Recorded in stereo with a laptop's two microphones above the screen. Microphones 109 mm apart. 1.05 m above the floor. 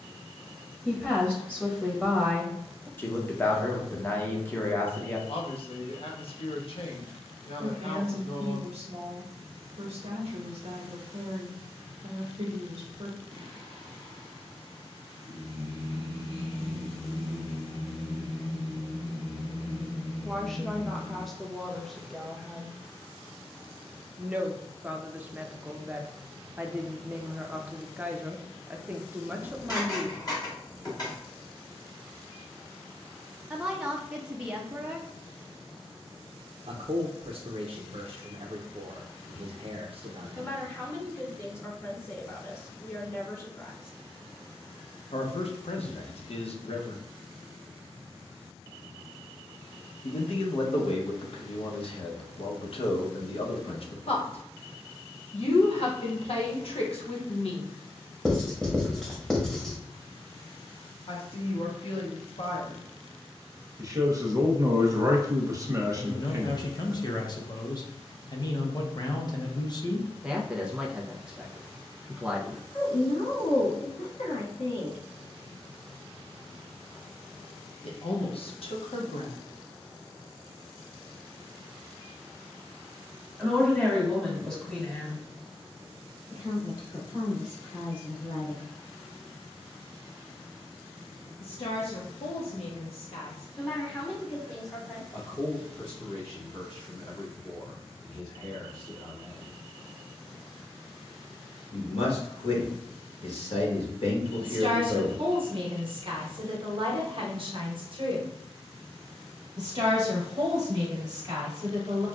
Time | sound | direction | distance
0.8 | a woman speaking | 10° left (ahead or behind) | 1.3 m
3.0 | a man speaking | 20° left (ahead or behind) | 0.9 m
5.3 | a man speaking | 60° left (ahead or behind) | 0.9 m
7.6 | a woman speaking | 60° right (ahead or behind) | 1.0 m
13.3 | singing | 50° left (ahead or behind) | 1.1 m
20.2 | a woman speaking | centre (ahead or behind) | 0.6 m
24.2 | a woman speaking | 15° right (ahead or behind) | 0.6 m
29.3 | dishes clattering | 35° left (ahead or behind) | 1.4 m
33.5 | a woman speaking | 10° right (ahead or behind) | 0.6 m
36.7 | a man speaking | 60° right (ahead or behind) | 0.6 m
40.4 | a woman speaking | 25° left (ahead or behind) | 1.4 m
45.1 | a man speaking | 65° left (ahead or behind) | 0.8 m
50.0 | a man speaking | 60° left (ahead or behind) | 1.0 m
54.1 | a woman speaking | 60° left (ahead or behind) | 1.1 m
58.2 | writing | 5° left (ahead or behind) | 1.1 m
61.1 | a woman speaking | 55° left (ahead or behind) | 1.2 m
63.8 | a man speaking | 30° right (ahead or behind) | 0.7 m
66.0 | a man speaking | 40° left (ahead or behind) | 0.7 m
70.2 | a man speaking | 10° right (ahead or behind) | 0.5 m
72.7 | a woman speaking | 75° left (ahead or behind) | 1.6 m
77.8 | a woman speaking | 60° left (ahead or behind) | 0.8 m
83.4 | a woman speaking | 5° left (ahead or behind) | 1.5 m
86.3 | a woman speaking | 45° left (ahead or behind) | 2 m
91.4 | a woman speaking | 70° left (ahead or behind) | 0.8 m
93.6 | a woman speaking | 30° left (ahead or behind) | 1.9 m
95.1 | a man speaking | 45° left (ahead or behind) | 1.9 m
101.7 | a man speaking | 60° left (ahead or behind) | 1.4 m
104.4 | a woman speaking | 50° right (ahead or behind) | 1.1 m
109.6 | a woman speaking | 40° right (ahead or behind) | 1.2 m